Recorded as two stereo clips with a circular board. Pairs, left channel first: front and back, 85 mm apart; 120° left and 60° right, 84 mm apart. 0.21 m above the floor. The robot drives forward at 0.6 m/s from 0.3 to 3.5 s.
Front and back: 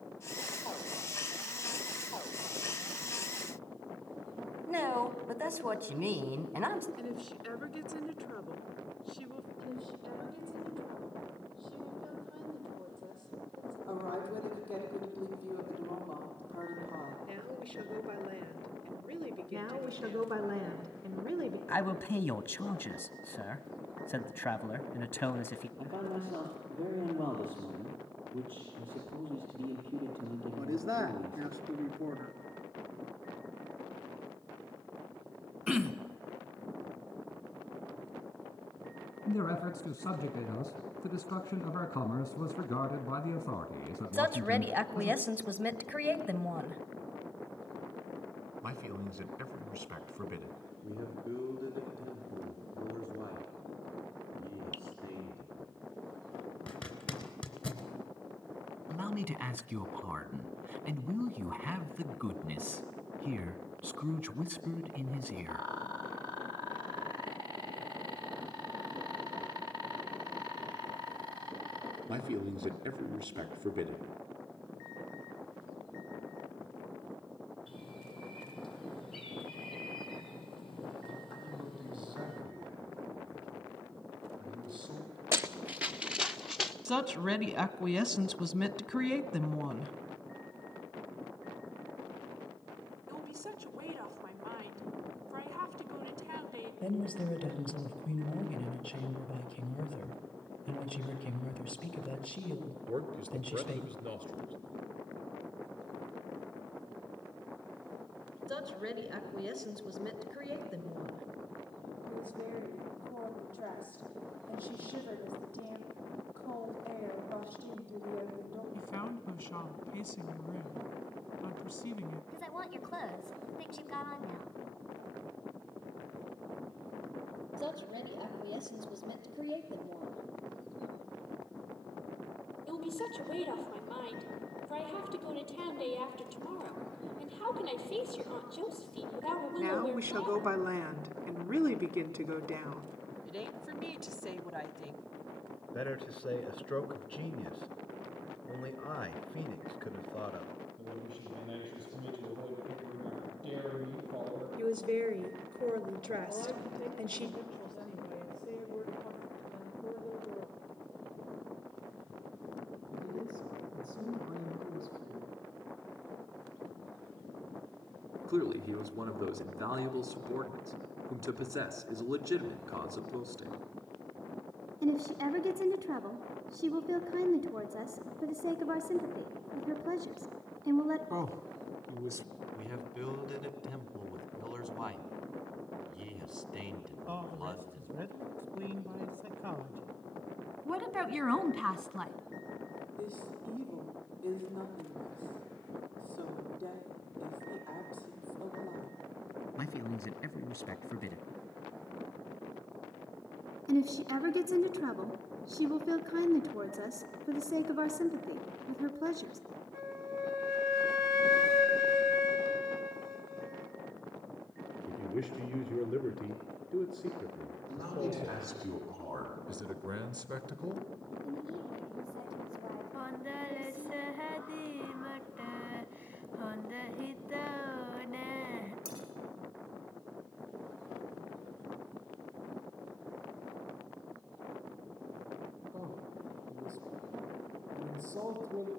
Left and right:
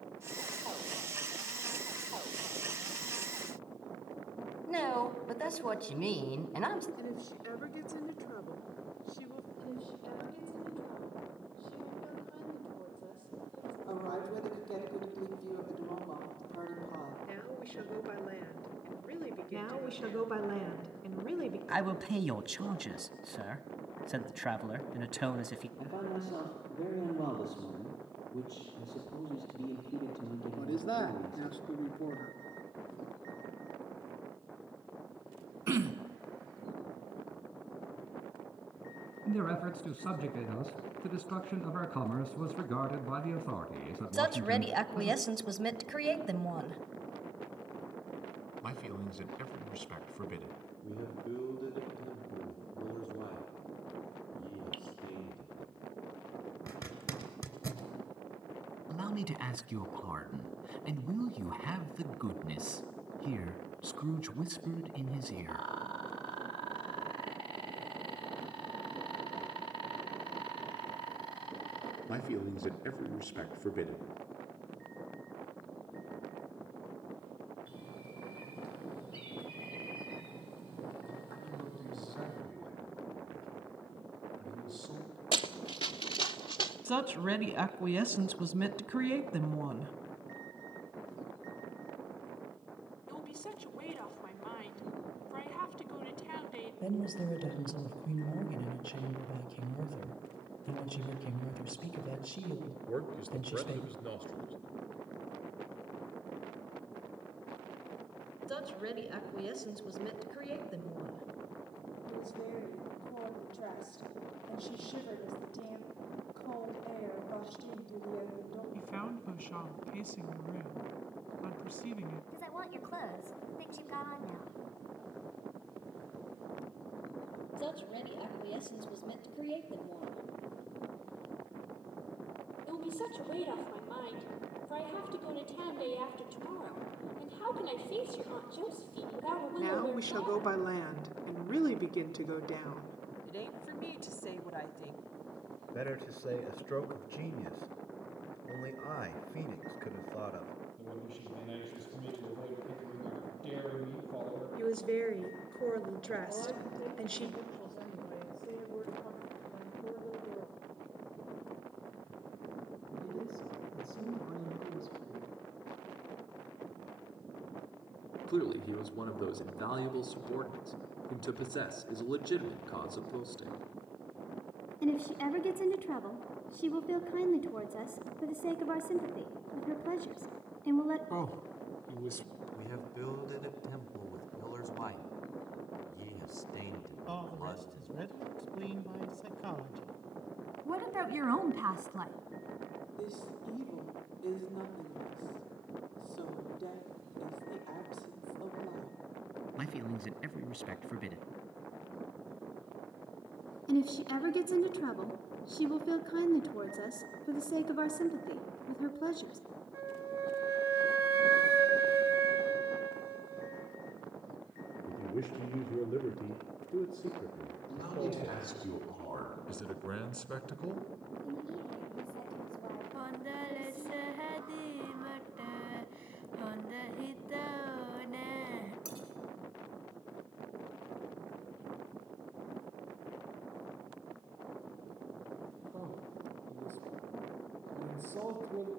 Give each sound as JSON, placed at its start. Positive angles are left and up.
{"t": 4.7, "sound": "a woman speaking", "azimuth_deg": 170, "distance_m": 1.3}
{"t": 7.0, "sound": "a woman speaking", "azimuth_deg": 90, "distance_m": 1.9}
{"t": 9.6, "sound": "a woman speaking", "azimuth_deg": -165, "distance_m": 8.5}
{"t": 13.8, "sound": "a woman speaking", "azimuth_deg": 110, "distance_m": 9.0}
{"t": 17.2, "sound": "a woman speaking", "azimuth_deg": -165, "distance_m": 3.0}
{"t": 19.5, "sound": "a woman speaking", "azimuth_deg": -155, "distance_m": 1.6}
{"t": 21.7, "sound": "a man speaking", "azimuth_deg": 20, "distance_m": 1.0}
{"t": 25.8, "sound": "a man speaking", "azimuth_deg": 170, "distance_m": 4.5}
{"t": 30.6, "sound": "a man speaking", "azimuth_deg": 130, "distance_m": 2.5}
{"t": 35.7, "sound": "throat clearing", "azimuth_deg": -120, "distance_m": 1.4}
{"t": 39.2, "sound": "a man speaking", "azimuth_deg": 50, "distance_m": 1.8}
{"t": 44.1, "sound": "a woman speaking", "azimuth_deg": -155, "distance_m": 1.3}
{"t": 48.6, "sound": "a man speaking", "azimuth_deg": -160, "distance_m": 2.0}
{"t": 50.8, "sound": "a man speaking", "azimuth_deg": 125, "distance_m": 3.5}
{"t": 54.7, "sound": "dripping", "azimuth_deg": -135, "distance_m": 0.7}
{"t": 56.7, "sound": "a zipper", "azimuth_deg": 75, "distance_m": 3.5}
{"t": 58.9, "sound": "a man speaking", "azimuth_deg": -125, "distance_m": 1.6}
{"t": 65.5, "sound": "a rattle", "azimuth_deg": 130, "distance_m": 6.5}
{"t": 72.1, "sound": "a man speaking", "azimuth_deg": 170, "distance_m": 2.5}
{"t": 77.7, "sound": "a bird", "azimuth_deg": 85, "distance_m": 6.0}
{"t": 81.4, "sound": "a man speaking", "azimuth_deg": -150, "distance_m": 8.0}
{"t": 85.3, "sound": "running footsteps", "azimuth_deg": 120, "distance_m": 0.9}
{"t": 86.8, "sound": "a woman speaking", "azimuth_deg": -105, "distance_m": 1.2}
{"t": 93.1, "sound": "a woman speaking", "azimuth_deg": -165, "distance_m": 1.9}
{"t": 96.8, "sound": "a woman speaking", "azimuth_deg": 75, "distance_m": 4.5}
{"t": 102.9, "sound": "a man speaking", "azimuth_deg": -165, "distance_m": 2.5}
{"t": 108.5, "sound": "a woman speaking", "azimuth_deg": -155, "distance_m": 2.5}
{"t": 112.1, "sound": "a woman speaking", "azimuth_deg": 115, "distance_m": 7.0}
{"t": 118.7, "sound": "a woman speaking", "azimuth_deg": 50, "distance_m": 2.0}
{"t": 122.3, "sound": "a woman speaking", "azimuth_deg": 80, "distance_m": 1.3}
{"t": 127.6, "sound": "a woman speaking", "azimuth_deg": 145, "distance_m": 4.5}
{"t": 132.7, "sound": "a woman speaking", "azimuth_deg": 90, "distance_m": 6.5}
{"t": 139.6, "sound": "a woman speaking", "azimuth_deg": 130, "distance_m": 1.6}
{"t": 143.3, "sound": "a woman speaking", "azimuth_deg": 105, "distance_m": 1.0}
{"t": 145.7, "sound": "a man speaking", "azimuth_deg": 75, "distance_m": 2.0}
{"t": 150.8, "sound": "a man speaking", "azimuth_deg": -150, "distance_m": 7.5}
{"t": 154.6, "sound": "a woman speaking", "azimuth_deg": -160, "distance_m": 2.5}
{"t": 156.3, "sound": "a woman speaking", "azimuth_deg": 85, "distance_m": 4.0}
{"t": 162.9, "sound": "a man speaking", "azimuth_deg": -140, "distance_m": 9.5}
{"t": 168.3, "sound": "a man speaking", "azimuth_deg": 135, "distance_m": 2.5}
{"t": 174.8, "sound": "a woman speaking", "azimuth_deg": 175, "distance_m": 1.4}
{"t": 181.1, "sound": "a man speaking", "azimuth_deg": 160, "distance_m": 1.3}
{"t": 182.6, "sound": "a man speaking", "azimuth_deg": 105, "distance_m": 1.9}
{"t": 187.1, "sound": "a man speaking", "azimuth_deg": -155, "distance_m": 1.0}
{"t": 190.7, "sound": "a woman speaking", "azimuth_deg": -120, "distance_m": 1.4}
{"t": 193.0, "sound": "a woman speaking", "azimuth_deg": 115, "distance_m": 6.5}
{"t": 199.6, "sound": "a man speaking", "azimuth_deg": 30, "distance_m": 1.4}
{"t": 203.7, "sound": "a woman speaking", "azimuth_deg": 145, "distance_m": 2.5}
{"t": 209.7, "sound": "a flute", "azimuth_deg": -125, "distance_m": 1.8}
{"t": 214.9, "sound": "a man speaking", "azimuth_deg": 95, "distance_m": 3.0}
{"t": 217.7, "sound": "a man speaking", "azimuth_deg": 130, "distance_m": 10.0}
{"t": 219.5, "sound": "a man speaking", "azimuth_deg": -160, "distance_m": 2.0}
{"t": 221.2, "sound": "a woman speaking", "azimuth_deg": 155, "distance_m": 8.0}
{"t": 222.9, "sound": "singing", "azimuth_deg": -115, "distance_m": 1.1}
{"t": 228.8, "sound": "cutlery clinking", "azimuth_deg": -135, "distance_m": 7.0}
{"t": 235.7, "sound": "a man speaking", "azimuth_deg": -130, "distance_m": 7.5}